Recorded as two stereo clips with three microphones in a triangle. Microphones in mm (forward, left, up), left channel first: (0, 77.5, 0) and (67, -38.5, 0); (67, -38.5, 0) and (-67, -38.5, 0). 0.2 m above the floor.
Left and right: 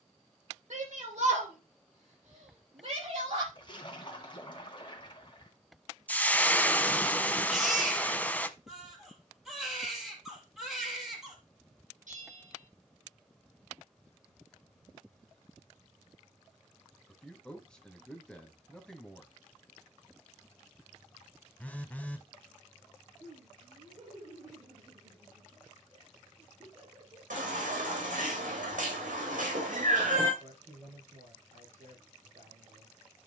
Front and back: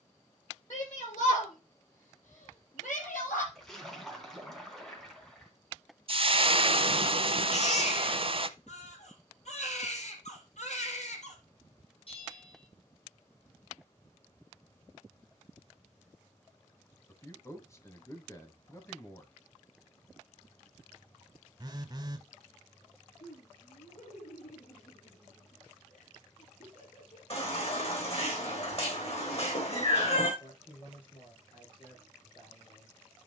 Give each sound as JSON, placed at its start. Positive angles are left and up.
{"t": 0.7, "sound": "a shout", "azimuth_deg": -30, "distance_m": 8.0}
{"t": 3.5, "sound": "a splash", "azimuth_deg": 85, "distance_m": 2.0}
{"t": 6.1, "sound": "frying", "azimuth_deg": -165, "distance_m": 0.7}
{"t": 7.5, "sound": "a baby crying", "azimuth_deg": 25, "distance_m": 3.0}
{"t": 12.1, "sound": "a bell", "azimuth_deg": -45, "distance_m": 6.5}
{"t": 17.1, "sound": "a man speaking", "azimuth_deg": 40, "distance_m": 1.5}
{"t": 21.6, "sound": "a phone buzzing", "azimuth_deg": -175, "distance_m": 0.8}
{"t": 23.2, "sound": "laughter", "azimuth_deg": -20, "distance_m": 4.5}
{"t": 27.3, "sound": "a baby crying", "azimuth_deg": -45, "distance_m": 4.0}
{"t": 30.4, "sound": "a man speaking", "azimuth_deg": -45, "distance_m": 5.5}